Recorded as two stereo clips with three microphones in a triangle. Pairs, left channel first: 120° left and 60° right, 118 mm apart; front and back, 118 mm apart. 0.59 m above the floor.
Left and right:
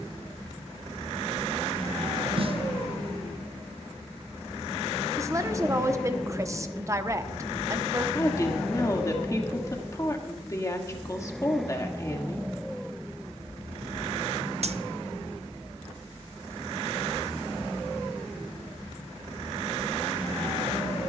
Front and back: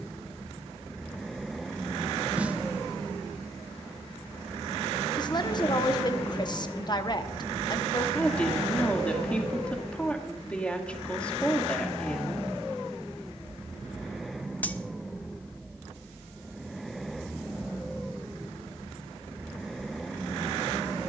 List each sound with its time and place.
2.4 s a snare drum: 100° right, 0.7 m
5.2 s a woman speaking: 15° right, 0.8 m
8.2 s a woman speaking: 75° left, 1.4 m
14.6 s cutlery clinking: 75° right, 0.6 m